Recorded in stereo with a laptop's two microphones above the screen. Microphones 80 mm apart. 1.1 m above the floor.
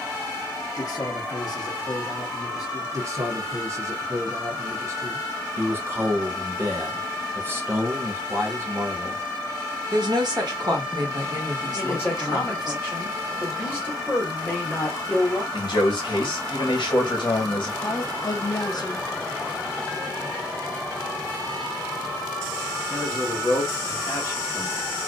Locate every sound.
0.8 s a man speaking: 50° left (ahead or behind), 0.9 m
2.9 s a man speaking: 35° right (ahead or behind), 0.6 m
5.6 s a man speaking: 25° right (ahead or behind), 1.1 m
9.9 s a woman speaking: 55° right (ahead or behind), 0.9 m
11.8 s a man speaking: 25° left (ahead or behind), 1.3 m
15.5 s a man speaking: 65° left (ahead or behind), 1.2 m
17.8 s a woman speaking: 55° left (ahead or behind), 0.7 m
22.9 s a man speaking: 35° left (ahead or behind), 1.0 m